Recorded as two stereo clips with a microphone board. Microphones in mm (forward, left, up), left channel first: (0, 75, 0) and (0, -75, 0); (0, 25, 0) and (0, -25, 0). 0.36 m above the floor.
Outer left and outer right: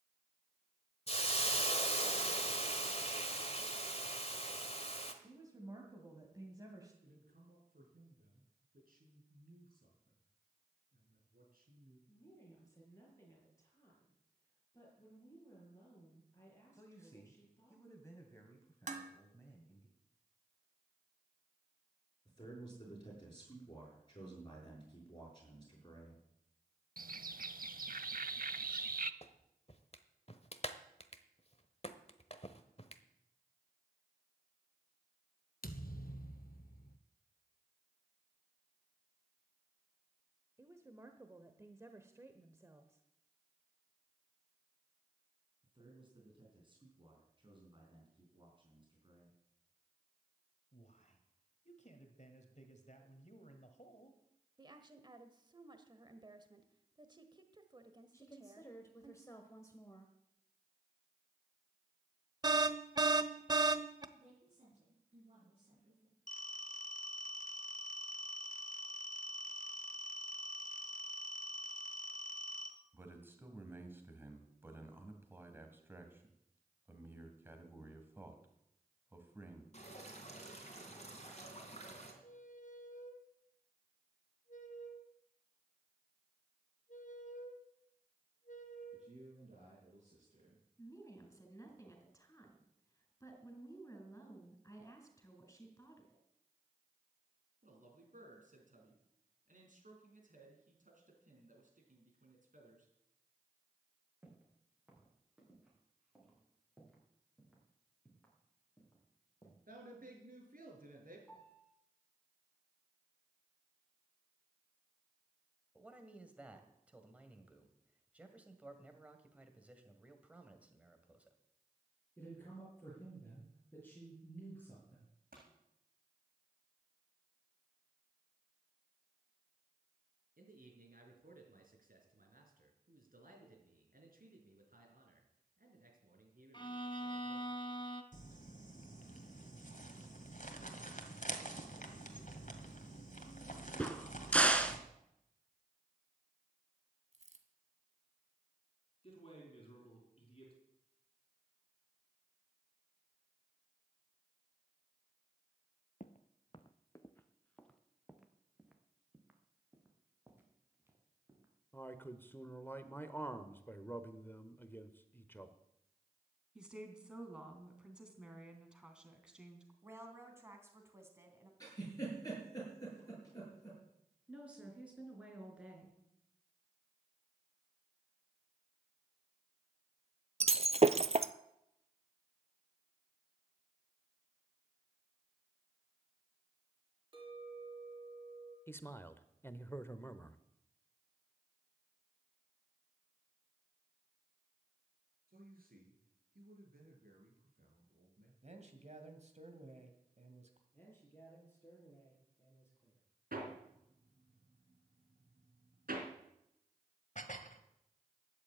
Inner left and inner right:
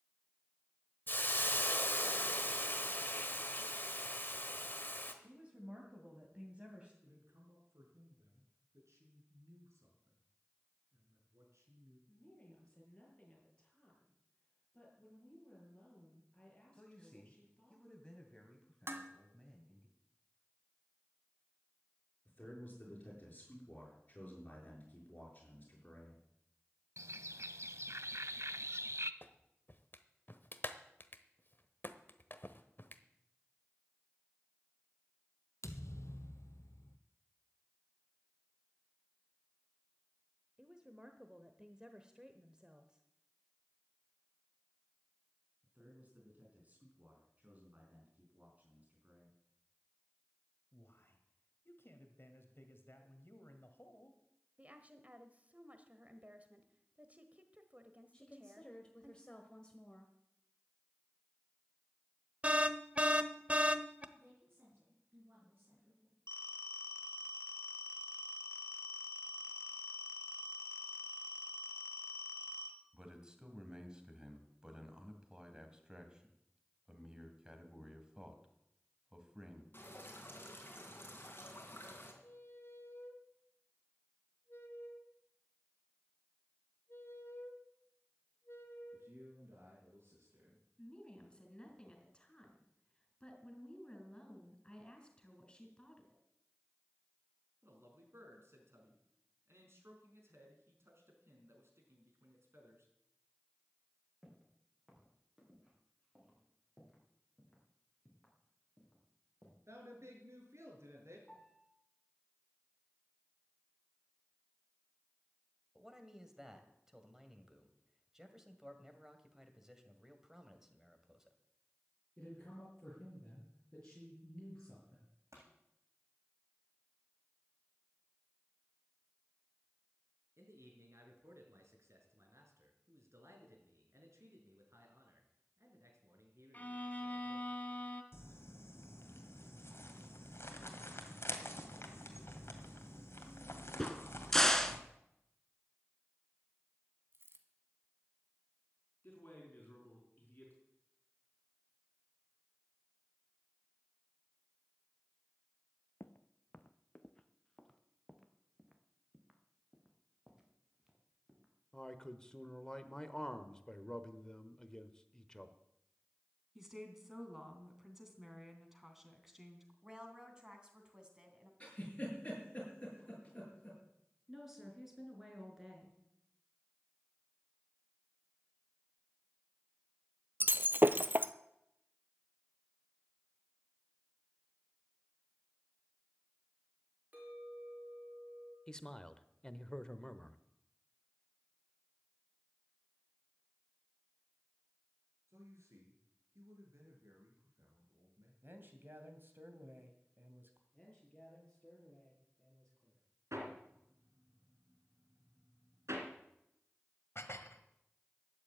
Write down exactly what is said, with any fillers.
It was remarkable that pains ever sh It had come up for him then that she knew something, and that what she knew Miriam said nothing at the time, but when we were alone, I So asked you her what see, she he thought. would have been a very profound old man indeed. The third was the detective Sweetwater, chosen by them to keep watch on mister Gray. It was remarkable that things ever straightened themselves. The third was the detective Sweetwater, chosen by them to keep watch on mister Gray. Why, you can't have been as big as that when you were in the hole. The action added so much to her embarrassment that she kicked her foot against She the chair. considered with and herself once more. They consented, and one was sent with him. But it still remains to him but an unapplied abstraction, a mere category of thought, of ring. It's you and I, little sister. Miriam said nothing at the time, but when we were alone, I asked her what she thought of it. What a lovely bird, said Tubby, and in stroking its head, he touched a pin that was sticking between its feathers. Found a big new field, didn't they? What I mean is that, till the mining boom, Jefferson Thorpe never occupied a position of real prominence in Mariposa. It had come up for him then that she knew something. In the evening, I reported my success to my master, who was delighted in me and entreated me with high honor. And the next morning, he Get away, miserable idiot. I could sooner light my arms by rubbing them against each other. He stayed so long that Princess Mary and Natasha exchanged. Railroad tracks were twisted and a... No, sir, he's been away all day. He smiled, and he heard her murmur. So you see, he would have been a very profound old man. Then she gathered and stirred away, and was then she gathered and stirred away, and was clear.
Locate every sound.
1.1 s a hiss: 45° left (ahead or behind), 1.5 m
5.2 s a woman speaking: 25° right (ahead or behind), 2.5 m
7.0 s a man speaking: 75° right (ahead or behind), 5.5 m
12.1 s a woman speaking: 20° left (ahead or behind), 6.5 m
16.7 s a man speaking: 20° left (ahead or behind), 2.5 m
18.9 s dishes clattering: 55° right (ahead or behind), 1.8 m
22.2 s a man speaking: 30° left (ahead or behind), 7 m
27.0 s a bird: 70° right (ahead or behind), 0.6 m
29.2 s a clap: 45° left (ahead or behind), 1.0 m
35.6 s a thud: 80° left, 1.5 m
40.6 s a woman speaking: 15° right (ahead or behind), 1.1 m
45.6 s a man speaking: 30° right (ahead or behind), 4.5 m
50.7 s a man speaking: 50° left (ahead or behind), 1.8 m
54.6 s a woman speaking: 30° right (ahead or behind), 1.2 m
58.1 s a woman speaking: 20° left (ahead or behind), 1.4 m
62.4 s an alarm: 25° right (ahead or behind), 1.0 m
64.2 s a woman speaking: 40° right (ahead or behind), 6 m
66.3 s a phone ringing: 70° left (ahead or behind), 2.5 m
72.9 s a man speaking: 15° right (ahead or behind), 2.5 m
79.7 s dripping: 50° left (ahead or behind), 3 m
82.2 s a squeak: 55° left (ahead or behind), 2.0 m
88.9 s a man speaking: 55° right (ahead or behind), 5 m
90.8 s a woman speaking: 20° left (ahead or behind), 4 m
97.6 s a man speaking: 60° right (ahead or behind), 4.5 m
104.2 s footsteps: 10° right (ahead or behind), 9 m; by 109.6 s 20° left (ahead or behind), 7 m
109.7 s a woman speaking: 70° right (ahead or behind), 5.5 m
111.3 s a piano: centre (ahead or behind), 4 m
115.8 s a man speaking: 10° right (ahead or behind), 2 m
122.2 s a man speaking: 15° left (ahead or behind), 6 m
125.3 s a pop: 75° right (ahead or behind), 8.5 m
130.4 s a man speaking: 70° right (ahead or behind), 4 m
136.5 s a violin: 35° left (ahead or behind), 1.2 m
138.1 s crumpling: 60° left (ahead or behind), 1.8 m
143.8 s a crack: 10° left (ahead or behind), 1.2 m
147.1 s a dropped coin: 55° right (ahead or behind), 1.6 m
149.0 s a man speaking: 40° left (ahead or behind), 4.5 m
156.0 s footsteps: 55° left (ahead or behind), 0.9 m; by 161.5 s 15° right (ahead or behind), 4 m
161.7 s a man speaking: 15° left (ahead or behind), 1.1 m
166.6 s a woman speaking: 5° right (ahead or behind), 3 m
169.8 s a woman speaking: 20° right (ahead or behind), 3.5 m
171.6 s a giggle: 25° left (ahead or behind), 7 m
174.3 s a woman speaking: 5° right (ahead or behind), 5 m
180.4 s breaking glass: 45° right (ahead or behind), 0.6 m
187.1 s a clink: 35° right (ahead or behind), 4.5 m
188.7 s a man speaking: 15° left (ahead or behind), 0.8 m
195.3 s a man speaking: 75° right (ahead or behind), 5.5 m
198.4 s a man speaking: 50° right (ahead or behind), 2.5 m
200.7 s a man speaking: 15° left (ahead or behind), 7 m
203.3 s hammering: 75° right (ahead or behind), 3 m
207.2 s dishes clattering: 55° left (ahead or behind), 1.3 m